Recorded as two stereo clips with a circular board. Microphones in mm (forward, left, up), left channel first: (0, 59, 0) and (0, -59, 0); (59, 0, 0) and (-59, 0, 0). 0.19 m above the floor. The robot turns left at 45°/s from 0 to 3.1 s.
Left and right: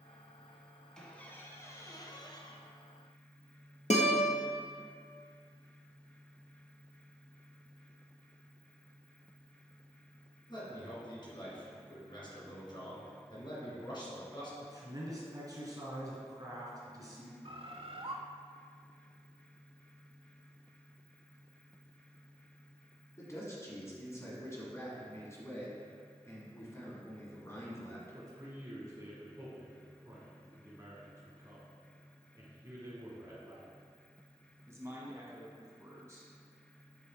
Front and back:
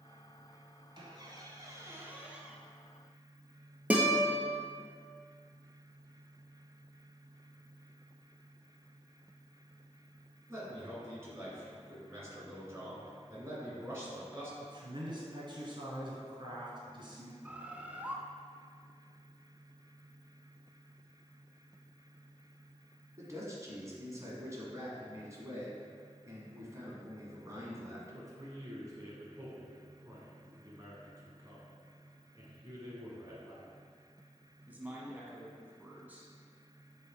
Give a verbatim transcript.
Let me help you to thy good rest, O Little John, and let me brush some dust. A tremendous exercise of craft and deceit. The dust sheets inside which a rat had made its way, and we found only the rind left. For three years they had been hoping and praying that the Americans would come, and here they were at last. His mind echoed with words.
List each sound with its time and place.
0.9 s a squeak: 170° left, 0.8 m; by 2.6 s 95° left, 0.8 m
3.9 s a guitar: 105° left, 1.1 m
10.5 s a man speaking: 120° left, 2.0 m
14.6 s a man speaking: 140° right, 1.8 m
17.4 s a bird: 105° right, 0.6 m
23.2 s a man speaking: 135° left, 1.4 m
28.1 s a man speaking: 135° right, 1.6 m
34.7 s a man speaking: 120° right, 1.2 m